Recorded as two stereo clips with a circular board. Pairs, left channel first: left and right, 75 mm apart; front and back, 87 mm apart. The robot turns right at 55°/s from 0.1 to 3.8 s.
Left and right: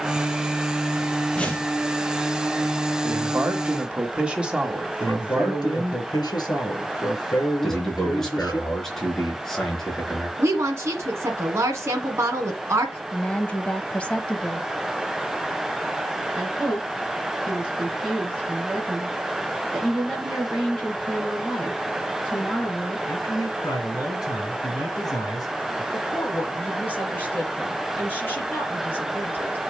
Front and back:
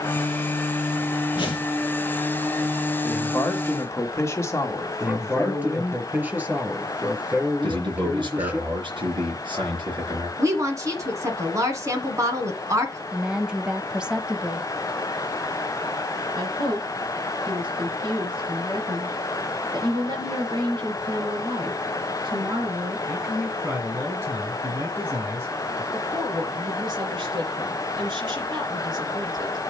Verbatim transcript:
Embarked in a propitious hour. Embarked in a propitious hour. Doesn't devote his spare hours to the scientific and We want you to accept a large sample bottle with ARC. The man drew back perceptibly. I hope he was confused and welcome that you will let me arrange it for your life. Tomorrow, after you cry a long time, he wiped his eyes. The poor woman had misunderstood him, and she should not be disappointed.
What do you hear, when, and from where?
1.4 s a whoosh: 10° left, 2 m; by 1.7 s 30° left, 2 m
3.0 s a man speaking: 65° right, 1.8 m; by 6.0 s 20° right, 1.8 m
5.0 s a man speaking: 115° left, 4 m
7.6 s a man speaking: 170° left, 4 m
10.4 s a woman speaking: 135° right, 1.7 m
13.1 s a woman speaking: 120° left, 1.0 m
16.4 s a woman speaking: 165° left, 3.5 m
23.1 s a man speaking: 120° left, 4.5 m
25.9 s a woman speaking: 150° left, 4.5 m